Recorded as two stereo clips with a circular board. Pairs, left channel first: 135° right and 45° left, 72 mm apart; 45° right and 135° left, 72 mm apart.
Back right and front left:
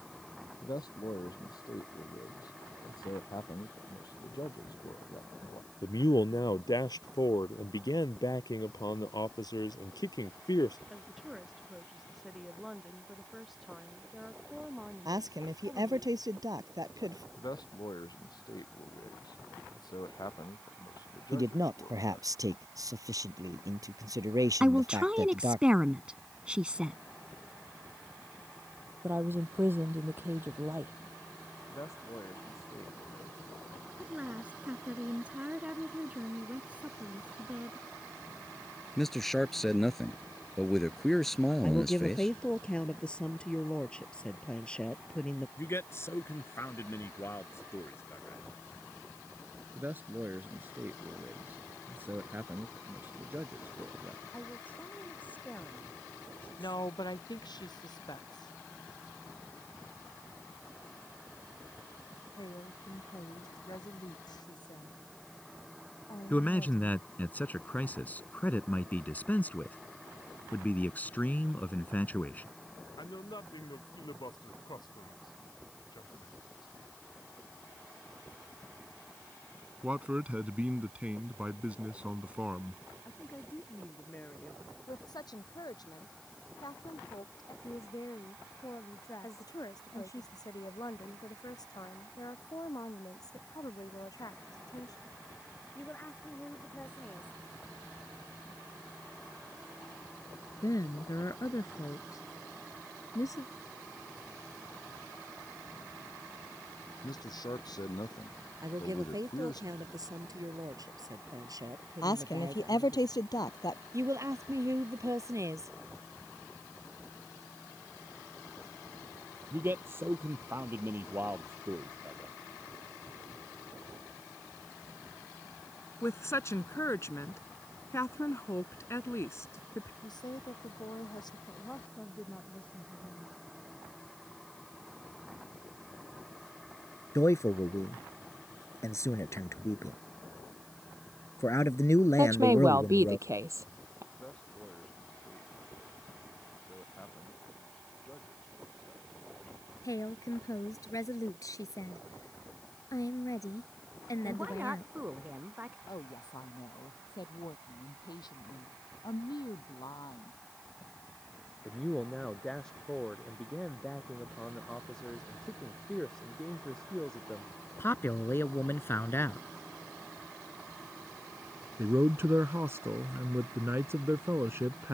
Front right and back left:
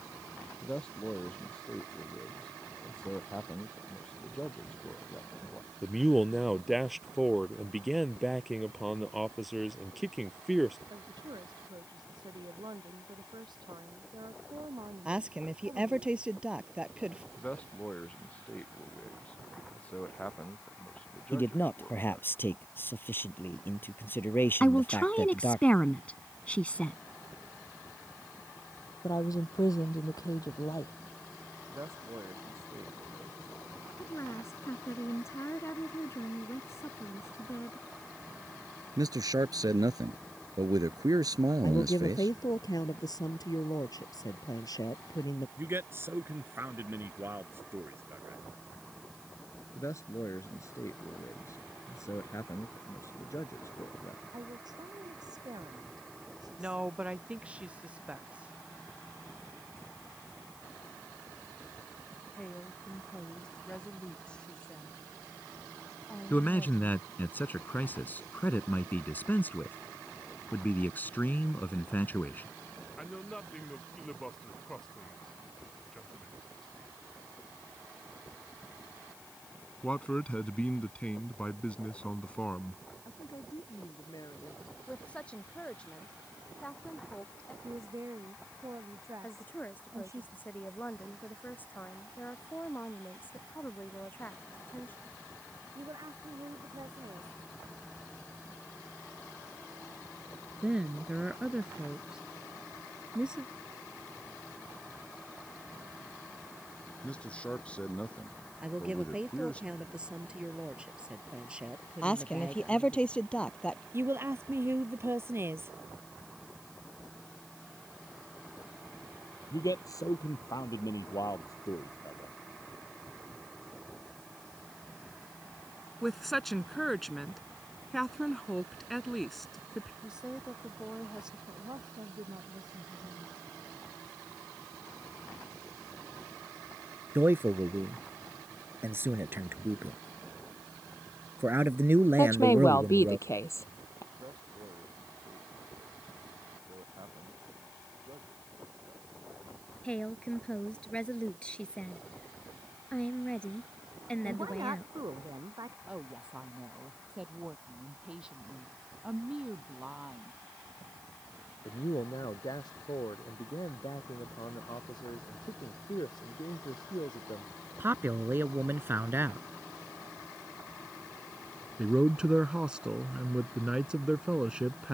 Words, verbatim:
Thus lawyers and state were good. As so it happened, the judges were left and right. The mule now dashed forward and began backing upon the officers and kicking fiercely. As the tourist approaches the city of London for the first time, there are four monuments. Ask him if he ever tasted duck that could... Thus lawyers and state were good. As so it happened, he did not, perhaps, take sufficiently into consideration I will the fact try an experiment, she said. But I was imprisoned in the cage of light. Thus lawyers and state were good. At last, Catherine, tired out of her journey, went supperless to bed. Mister Sharp said nothing, but with a queer smile on his face. I will give a faithful account of the sum to your lordship, said Planchet, putting the... You get so confounded many wild stories about that. The best lawyers in the state were ladies, and so it happened that most of the judges were left. I will try an experiment. No, but I think she suspects. Pale, composed, resolute, she said. To imagine that, at such a crisis, credit might be dispensed with, would be the extreme of infatuation. I know nothing of filibuster custom. Watford had been detained by business on the farm. I think I do mean to marry him. With such encouragement, Catherine Polk, who is very poorly dressed, as the tourist approaches the city of London for the first time, there are four monuments that probably will attract attention. You will ask me who the person is. Then there are other folk. Missus Mister Sharp said nothing. I will give a faithful account of the sum to your lordship, said Planchet. Ask him if he ever tasted duck that... You will ask me who the person is. You get so confounded many wild stories about that. With such encouragement, Catherine hoped at least to... You say that the boy has a... Rothschild did not listen to him. Joyful were we, and soon it turned to weeping. For out of the new land... Such may well be the case. Pale, composed, resolute, she said. I am ready, and led the way out. Through him, like, oh yes, I know, said Wharton impatiently. A mere blind. The mule now dashed forward and began backing upon the officers and kicking fierce and dangerous heels at them. Popularly, a woman found out. They rode to their hostel, and with the knights of their fellowship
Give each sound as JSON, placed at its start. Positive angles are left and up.
{"t": 0.6, "sound": "a man speaking", "azimuth_deg": -120}
{"t": 5.8, "sound": "a man speaking", "azimuth_deg": -135}
{"t": 10.9, "sound": "a woman speaking", "azimuth_deg": 130}
{"t": 15.1, "sound": "a woman speaking", "azimuth_deg": 65}
{"t": 17.4, "sound": "a man speaking", "azimuth_deg": -115}
{"t": 21.3, "sound": "a man speaking", "azimuth_deg": 15}
{"t": 24.6, "sound": "a woman speaking", "azimuth_deg": -5}
{"t": 29.0, "sound": "a woman speaking", "azimuth_deg": -10}
{"t": 31.7, "sound": "a man speaking", "azimuth_deg": -175}
{"t": 34.0, "sound": "a woman speaking", "azimuth_deg": -20}
{"t": 39.0, "sound": "a man speaking", "azimuth_deg": 140}
{"t": 41.6, "sound": "a woman speaking", "azimuth_deg": -60}
{"t": 45.6, "sound": "a man speaking", "azimuth_deg": -175}
{"t": 49.8, "sound": "a man speaking", "azimuth_deg": -10}
{"t": 54.3, "sound": "a woman speaking", "azimuth_deg": 160}
{"t": 56.6, "sound": "a woman speaking", "azimuth_deg": -150}
{"t": 62.3, "sound": "a woman speaking", "azimuth_deg": -120}
{"t": 66.3, "sound": "a man speaking", "azimuth_deg": -85}
{"t": 73.0, "sound": "a man speaking", "azimuth_deg": -125}
{"t": 79.8, "sound": "a man speaking", "azimuth_deg": 5}
{"t": 83.0, "sound": "a woman speaking", "azimuth_deg": -70}
{"t": 84.9, "sound": "a woman speaking", "azimuth_deg": -115}
{"t": 87.6, "sound": "a woman speaking", "azimuth_deg": -175}
{"t": 89.2, "sound": "a woman speaking", "azimuth_deg": -110}
{"t": 95.8, "sound": "a woman speaking", "azimuth_deg": 160}
{"t": 100.6, "sound": "a woman speaking", "azimuth_deg": -145}
{"t": 107.0, "sound": "a man speaking", "azimuth_deg": -115}
{"t": 108.6, "sound": "a woman speaking", "azimuth_deg": 65}
{"t": 112.0, "sound": "a woman speaking", "azimuth_deg": -115}
{"t": 113.9, "sound": "a woman speaking", "azimuth_deg": 85}
{"t": 119.5, "sound": "a man speaking", "azimuth_deg": -10}
{"t": 126.0, "sound": "a woman speaking", "azimuth_deg": -130}
{"t": 130.0, "sound": "a woman speaking", "azimuth_deg": -145}
{"t": 131.5, "sound": "a woman speaking", "azimuth_deg": 155}
{"t": 137.2, "sound": "a man speaking", "azimuth_deg": -170}
{"t": 142.2, "sound": "a woman speaking", "azimuth_deg": 5}
{"t": 144.1, "sound": "a man speaking", "azimuth_deg": 150}
{"t": 149.8, "sound": "a woman speaking", "azimuth_deg": -115}
{"t": 154.2, "sound": "a woman speaking", "azimuth_deg": 110}
{"t": 155.9, "sound": "a woman speaking", "azimuth_deg": -145}
{"t": 161.7, "sound": "a man speaking", "azimuth_deg": -55}
{"t": 167.8, "sound": "a man speaking", "azimuth_deg": -175}
{"t": 171.8, "sound": "a man speaking", "azimuth_deg": 70}